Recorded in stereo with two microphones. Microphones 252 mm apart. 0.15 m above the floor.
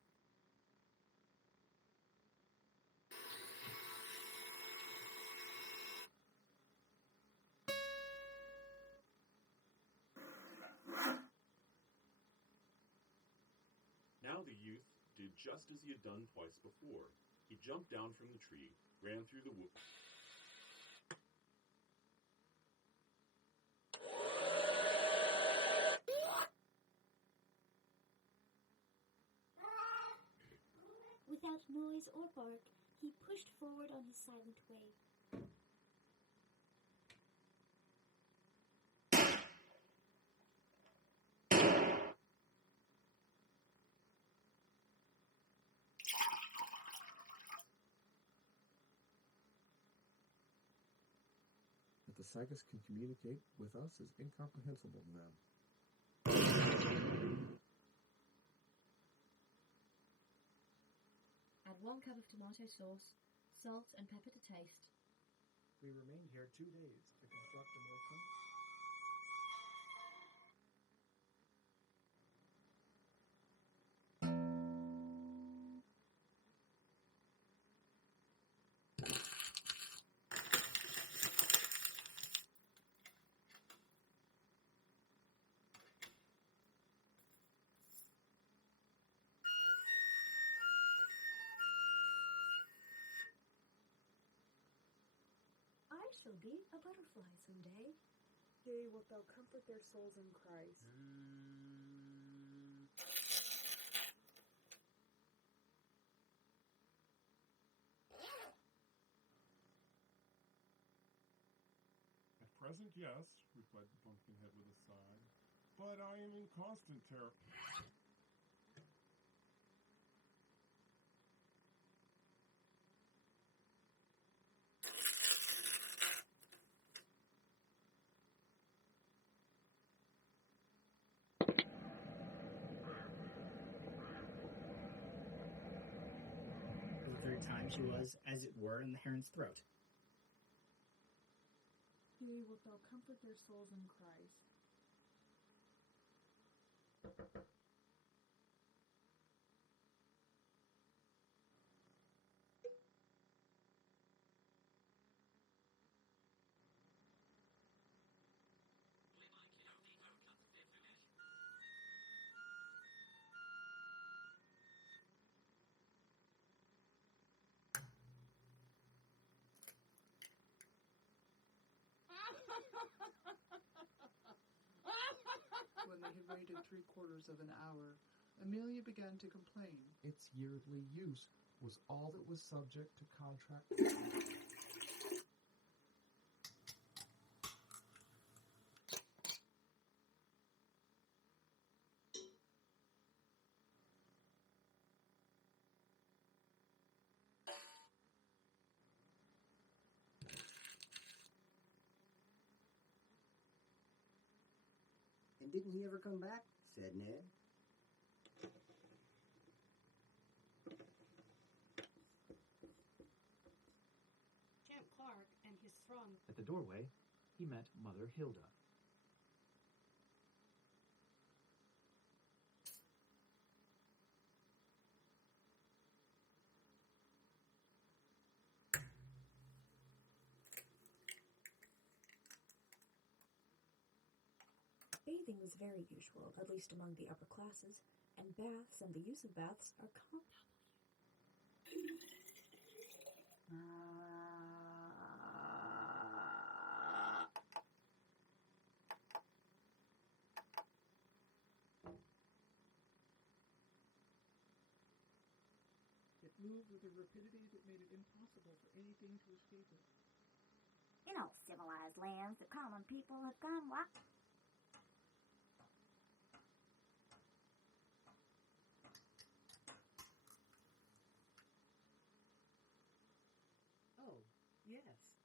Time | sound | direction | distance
3.1 | a blender | 45° left (ahead or behind) | 0.6 m
7.7 | a guitar | centre (ahead or behind) | 2 m
10.2 | sawing | 10° right (ahead or behind) | 0.5 m
14.2 | a man speaking | 35° left (ahead or behind) | 1.5 m
19.8 | a hiss | 50° left (ahead or behind) | 1.3 m
21.1 | chopping | 55° right (ahead or behind) | 0.5 m
23.9 | a hair dryer | 20° left (ahead or behind) | 0.7 m
26.1 | a shout | 20° left (ahead or behind) | 1.8 m
29.6 | a cat meowing | 50° left (ahead or behind) | 1.4 m
31.3 | a woman speaking | 25° left (ahead or behind) | 1.4 m
35.3 | a cupboard door | centre (ahead or behind) | 0.9 m
39.1 | a gunshot | 30° right (ahead or behind) | 0.5 m
46.0 | a splash | 30° left (ahead or behind) | 1.0 m
52.1 | a man speaking | 20° right (ahead or behind) | 1.2 m
56.2 | a gunshot | 80° right | 0.6 m
61.6 | a woman speaking | 35° left (ahead or behind) | 2 m
65.8 | a man speaking | 30° left (ahead or behind) | 1.4 m
67.3 | a squeak | 25° left (ahead or behind) | 0.5 m
74.2 | a guitar | 80° right | 0.7 m
79.0 | crumpling | 70° left (ahead or behind) | 0.7 m
80.3 | crumpling | 50° right (ahead or behind) | 0.6 m
82.5 | keys jangling | centre (ahead or behind) | 1.4 m
89.4 | a flute | 30° right (ahead or behind) | 0.8 m
95.9 | a woman speaking | 10° left (ahead or behind) | 1.8 m
98.7 | a woman speaking | 5° left (ahead or behind) | 1.6 m
100.8 | singing | 15° left (ahead or behind) | 1.5 m
103.0 | tearing paper | 30° right (ahead or behind) | 0.9 m
108.1 | a zipper | 20° left (ahead or behind) | 1.2 m
112.4 | a man speaking | 25° right (ahead or behind) | 1.2 m
117.4 | a zipper | 35° left (ahead or behind) | 1.5 m
118.7 | a microwave | 15° left (ahead or behind) | 1.8 m
124.8 | tearing paper | 45° right (ahead or behind) | 0.8 m
131.4 | breathing | 10° left (ahead or behind) | 0.5 m
137.1 | a man speaking | 30° left (ahead or behind) | 1.5 m
142.2 | a woman speaking | 20° left (ahead or behind) | 1.1 m
147.0 | knocking | 50° left (ahead or behind) | 1.2 m
152.6 | a cowbell | 5° left (ahead or behind) | 1.3 m
159.1 | whispering | 20° right (ahead or behind) | 1.2 m
161.2 | a flute | 25° left (ahead or behind) | 1.3 m
167.7 | a crack | 15° left (ahead or behind) | 0.6 m
172.1 | laughter | 5° right (ahead or behind) | 1.8 m
175.8 | a woman speaking | 5° left (ahead or behind) | 1.6 m
180.0 | a woman speaking | 15° right (ahead or behind) | 1.6 m
183.7 | a toilet flushing | 40° left (ahead or behind) | 0.8 m
186.4 | a pop | centre (ahead or behind) | 2 m
188.9 | a camera shutter | 15° right (ahead or behind) | 0.9 m
192.1 | a cowbell | 25° right (ahead or behind) | 1.8 m
197.5 | a snare drum | 35° left (ahead or behind) | 1.7 m
200.2 | crumpling | 40° right (ahead or behind) | 0.7 m
205.4 | a man speaking | 10° left (ahead or behind) | 1.5 m
208.2 | a drawer | 45° right (ahead or behind) | 0.7 m
212.0 | writing | 45° left (ahead or behind) | 1.3 m
214.7 | a woman speaking | 30° left (ahead or behind) | 2 m
216.3 | a man speaking | 5° right (ahead or behind) | 1.2 m
222.7 | a dropped coin | 40° left (ahead or behind) | 1.0 m
228.7 | a crack | 60° right (ahead or behind) | 0.8 m
235.1 | a woman speaking | 30° left (ahead or behind) | 1.3 m
240.3 | whispering | 5° left (ahead or behind) | 1.3 m
241.7 | a splash | 25° left (ahead or behind) | 1.4 m
243.5 | frying | 30° left (ahead or behind) | 2 m
247.3 | an alarm clock | 30° right (ahead or behind) | 0.8 m
251.8 | knocking | 5° left (ahead or behind) | 1.1 m
256.2 | a man speaking | 30° left (ahead or behind) | 2 m
261.1 | a woman speaking | 5° right (ahead or behind) | 1.1 m
263.9 | tapping | 10° left (ahead or behind) | 1.2 m
268.9 | a pop | 15° right (ahead or behind) | 1.2 m
274.0 | a woman speaking | 35° left (ahead or behind) | 2 m